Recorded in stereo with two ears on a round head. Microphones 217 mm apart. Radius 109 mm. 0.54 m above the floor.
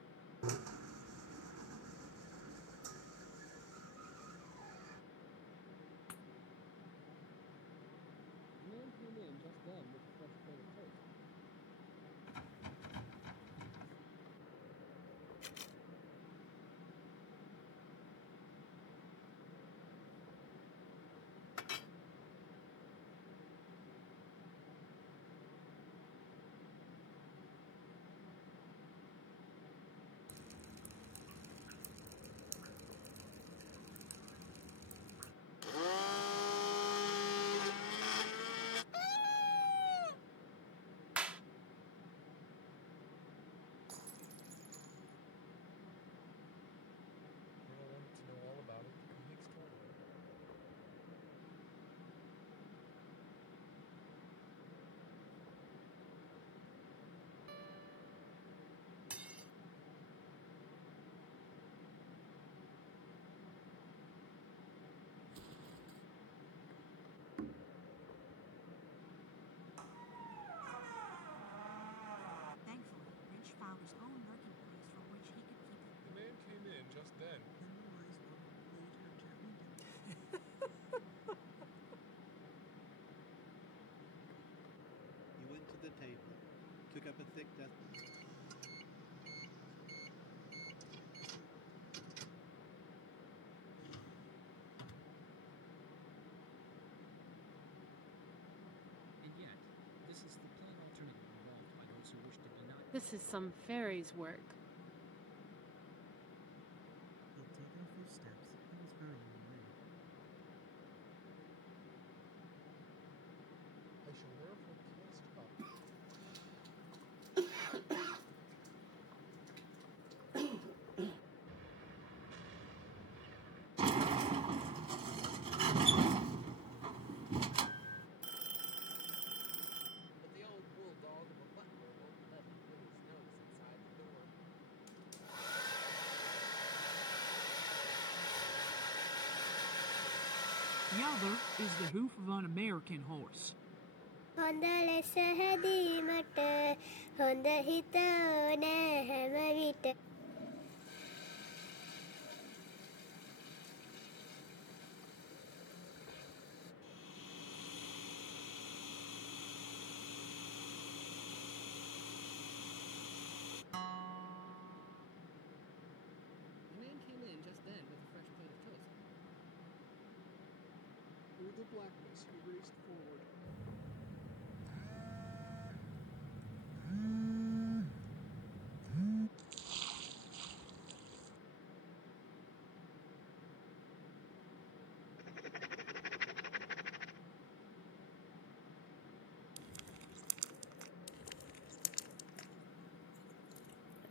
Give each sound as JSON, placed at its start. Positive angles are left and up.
{"t": 0.4, "sound": "a drill", "side_deg": -65}
{"t": 6.1, "sound": "breaking glass", "side_deg": 70}
{"t": 8.6, "sound": "a man speaking", "side_deg": 15}
{"t": 12.3, "sound": "a rattle", "side_deg": 75}
{"t": 15.4, "sound": "a camera shutter", "side_deg": 45}
{"t": 21.6, "sound": "a clink", "side_deg": 55}
{"t": 30.3, "sound": "dripping", "side_deg": -10}
{"t": 35.6, "sound": "a blender", "side_deg": 50}
{"t": 38.9, "sound": "a scream", "side_deg": 40}
{"t": 41.2, "sound": "a clap", "side_deg": -5}
{"t": 43.9, "sound": "breaking glass", "side_deg": -25}
{"t": 47.7, "sound": "a man speaking", "side_deg": 35}
{"t": 57.5, "sound": "a guitar", "side_deg": -40}
{"t": 59.1, "sound": "dishes clattering", "side_deg": -5}
{"t": 65.3, "sound": "an explosion", "side_deg": -60}
{"t": 67.4, "sound": "knocking", "side_deg": -40}
{"t": 69.8, "sound": "a squeak", "side_deg": -85}
{"t": 72.7, "sound": "a woman speaking", "side_deg": 75}
{"t": 76.0, "sound": "a man speaking", "side_deg": -50}
{"t": 77.6, "sound": "a woman speaking", "side_deg": 55}
{"t": 79.8, "sound": "a giggle", "side_deg": 10}
{"t": 85.4, "sound": "a man speaking", "side_deg": 35}
{"t": 87.8, "sound": "a microwave", "side_deg": -60}
{"t": 93.8, "sound": "a drawer", "side_deg": 85}
{"t": 99.2, "sound": "a man speaking", "side_deg": -75}
{"t": 102.9, "sound": "a woman speaking", "side_deg": -5}
{"t": 107.3, "sound": "a man speaking", "side_deg": -55}
{"t": 114.0, "sound": "a man speaking", "side_deg": -15}
{"t": 115.6, "sound": "a cough", "side_deg": -15}
{"t": 121.5, "sound": "an explosion", "side_deg": -50}
{"t": 123.8, "sound": "a sliding door", "side_deg": -25}
{"t": 128.2, "sound": "a phone ringing", "side_deg": -5}
{"t": 130.2, "sound": "a woman speaking", "side_deg": 35}
{"t": 134.9, "sound": "a hair dryer", "side_deg": 15}
{"t": 140.9, "sound": "a woman speaking", "side_deg": -5}
{"t": 144.4, "sound": "singing", "side_deg": 25}
{"t": 150.0, "sound": "a toilet flushing", "side_deg": 45}
{"t": 156.8, "sound": "a hair dryer", "side_deg": 55}
{"t": 163.7, "sound": "a guitar", "side_deg": -65}
{"t": 166.7, "sound": "a man speaking", "side_deg": -30}
{"t": 171.4, "sound": "a woman speaking", "side_deg": 35}
{"t": 173.4, "sound": "a phone buzzing", "side_deg": -10}
{"t": 179.4, "sound": "a splash", "side_deg": -85}
{"t": 185.2, "sound": "writing", "side_deg": 45}
{"t": 189.6, "sound": "crushing", "side_deg": -60}
{"t": 191.1, "sound": "crushing", "side_deg": 35}